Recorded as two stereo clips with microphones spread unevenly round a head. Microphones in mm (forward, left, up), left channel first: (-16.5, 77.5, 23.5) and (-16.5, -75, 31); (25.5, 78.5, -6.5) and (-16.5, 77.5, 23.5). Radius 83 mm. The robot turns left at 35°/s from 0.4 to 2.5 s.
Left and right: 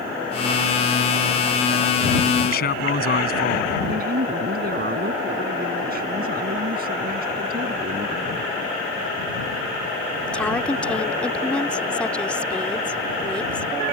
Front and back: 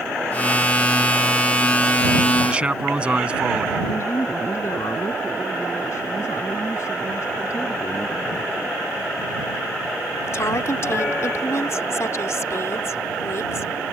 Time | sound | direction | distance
2.4 | a man speaking | 125° left | ?
3.9 | a woman speaking | 50° right | ?
10.3 | a woman speaking | 5° left | ?